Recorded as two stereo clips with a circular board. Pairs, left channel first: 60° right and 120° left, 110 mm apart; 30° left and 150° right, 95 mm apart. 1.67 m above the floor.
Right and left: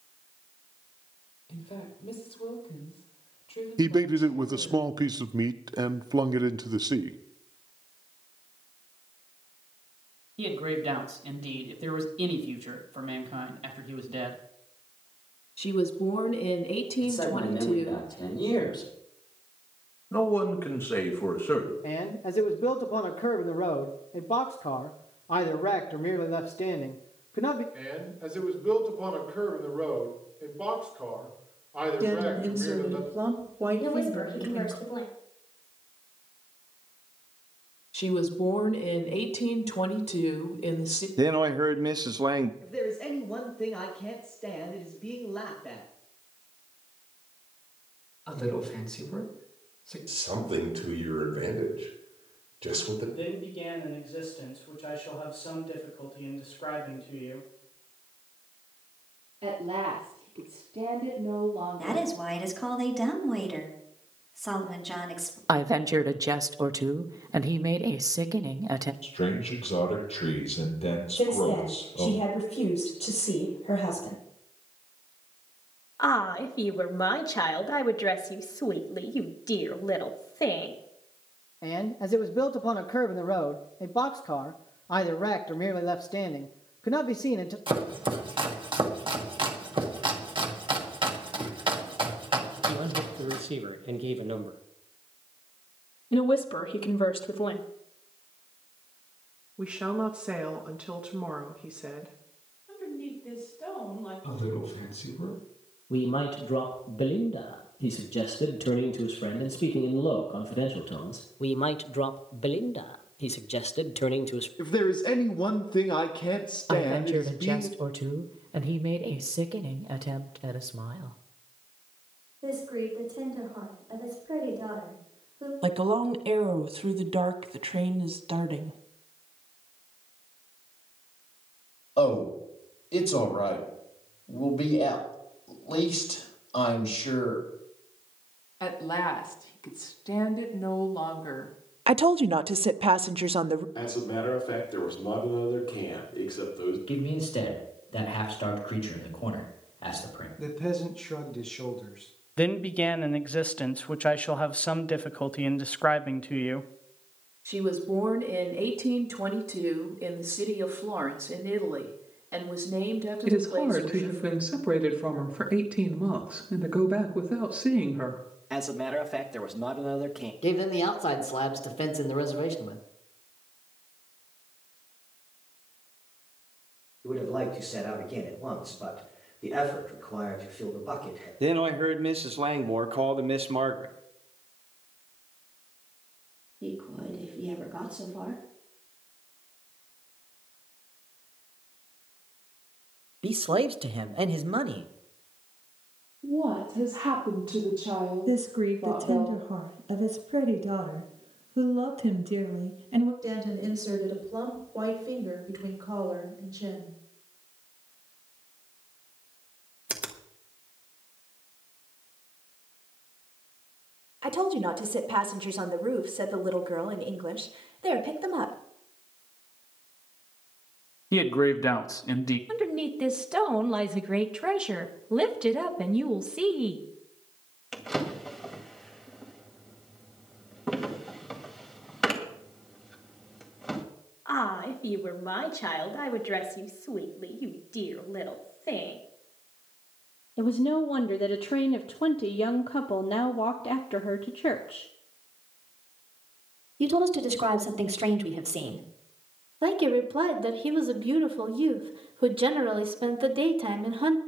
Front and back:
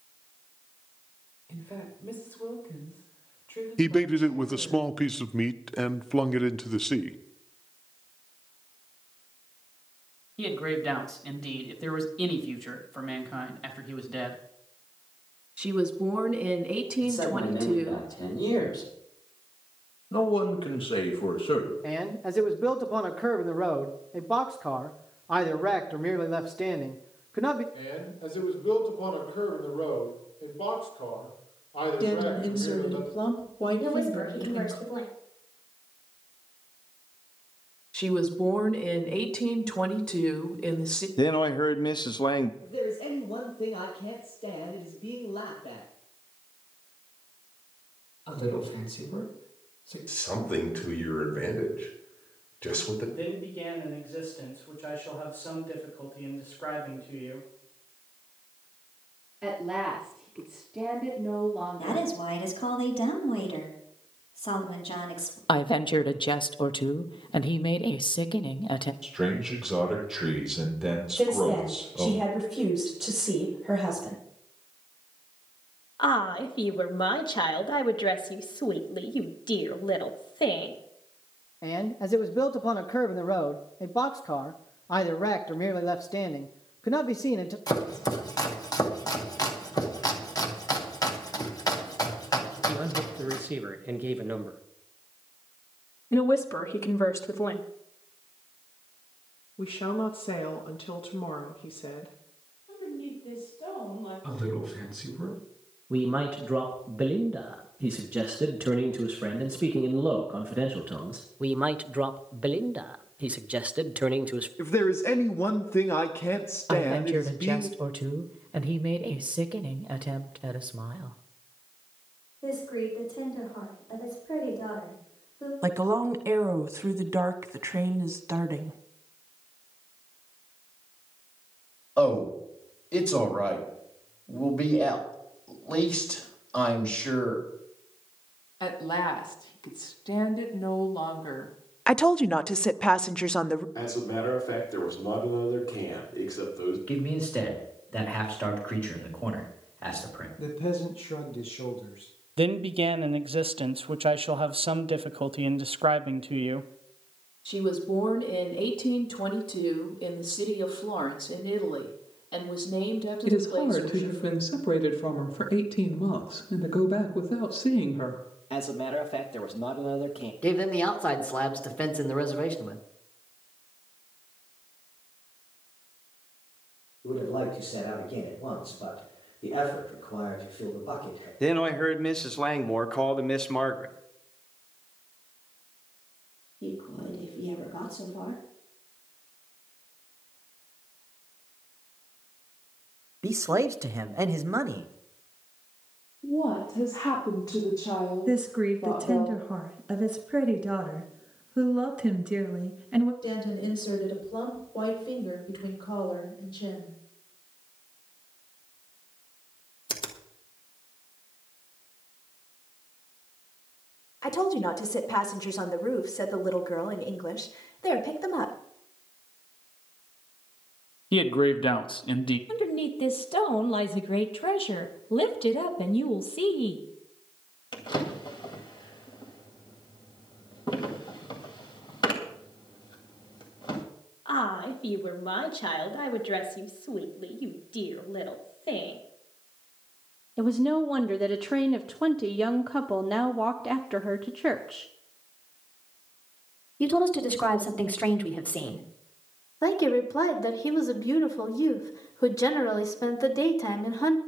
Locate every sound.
1.5 s a woman speaking: 40° right, 7.5 m
3.8 s a man speaking: 115° left, 0.6 m
10.4 s a man speaking: 115° left, 2.5 m
15.6 s a woman speaking: 70° right, 2.5 m
17.0 s a man speaking: 15° right, 7.5 m
20.1 s a man speaking: 5° left, 2 m
21.8 s a man speaking: 60° right, 0.9 m
27.7 s a man speaking: 40° left, 6 m
32.0 s a woman speaking: 55° left, 4 m
33.8 s a woman speaking: 15° right, 8 m
37.9 s a woman speaking: 50° right, 2.5 m
41.2 s a man speaking: 70° left, 0.7 m
42.6 s a man speaking: 20° left, 8 m
48.3 s a man speaking: 25° left, 8 m
50.1 s a man speaking: 105° left, 5 m
53.1 s a man speaking: 40° right, 5.5 m
59.4 s a woman speaking: 125° left, 4.5 m
61.8 s a woman speaking: 30° left, 3.5 m
65.5 s a woman speaking: 60° left, 0.8 m
69.0 s a man speaking: 65° right, 7.5 m
71.2 s a woman speaking: 60° right, 8.5 m
76.0 s a woman speaking: 5° right, 1.6 m
81.6 s a man speaking: 15° right, 0.7 m
87.7 s chopping: 80° left, 1.7 m
92.7 s a man speaking: 140° left, 1.7 m
96.1 s a woman speaking: 30° right, 1.5 m
99.6 s a woman speaking: 40° left, 1.7 m
102.7 s a woman speaking: 15° left, 5.5 m
104.2 s a man speaking: 55° right, 9 m
105.9 s a man speaking: 75° right, 2 m
111.4 s a man speaking: 75° right, 0.9 m
114.6 s a man speaking: 30° right, 0.9 m
116.7 s a woman speaking: 135° left, 1.0 m
122.4 s a woman speaking: 75° left, 6.5 m
125.6 s a woman speaking: 150° left, 1.1 m
132.0 s a man speaking: 45° right, 4 m
138.6 s a woman speaking: 10° right, 2.5 m
141.9 s a woman speaking: 110° left, 0.5 m
143.8 s a man speaking: 20° right, 5.5 m
146.9 s a man speaking: 45° right, 4 m
150.4 s a man speaking: 25° left, 1.7 m
152.4 s a man speaking: 140° right, 0.6 m
157.4 s a woman speaking: 55° left, 3.5 m
163.2 s a woman speaking: 40° left, 2.5 m
168.5 s a man speaking: 35° left, 2.5 m
170.4 s a man speaking: 45° right, 2 m
177.0 s a man speaking: 30° left, 6 m
181.4 s a man speaking: 115° left, 1.1 m
186.6 s a woman speaking: 40° left, 3 m
193.2 s a man speaking: 150° left, 0.8 m
196.2 s a woman speaking: 75° left, 3 m
198.3 s a woman speaking: 130° left, 2.5 m
203.2 s a woman speaking: 65° left, 7 m
209.9 s a finger snap: 45° left, 1.4 m
214.2 s a woman speaking: 80° left, 1.6 m
221.1 s a man speaking: straight ahead, 1.0 m
222.5 s a woman speaking: 40° left, 1.7 m
227.7 s a drawer: 25° left, 2 m
234.2 s a woman speaking: straight ahead, 2.5 m
240.4 s a woman speaking: 60° right, 0.7 m
246.8 s a woman speaking: 105° left, 1.7 m
249.6 s a woman speaking: 85° left, 1.6 m